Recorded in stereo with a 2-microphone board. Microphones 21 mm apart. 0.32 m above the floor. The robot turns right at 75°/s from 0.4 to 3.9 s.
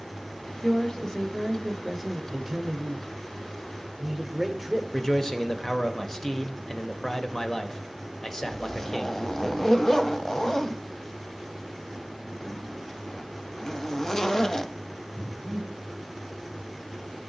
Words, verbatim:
Yours is a very good resume. They tell me you made a great trip. Rejoicing in the power of my steed and in the pride of my life, I sat like a king.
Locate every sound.
0.6 s a woman speaking: 20° left (ahead or behind), 0.9 m; by 2.2 s 25° right (ahead or behind), 0.9 m
2.3 s a man speaking: 20° right (ahead or behind), 0.9 m; by 4.8 s 10° right (ahead or behind), 0.9 m
4.9 s a man speaking: 20° left (ahead or behind), 0.9 m
8.4 s a zipper: 25° left (ahead or behind), 0.6 m
15.2 s breathing: 25° right (ahead or behind), 6.5 m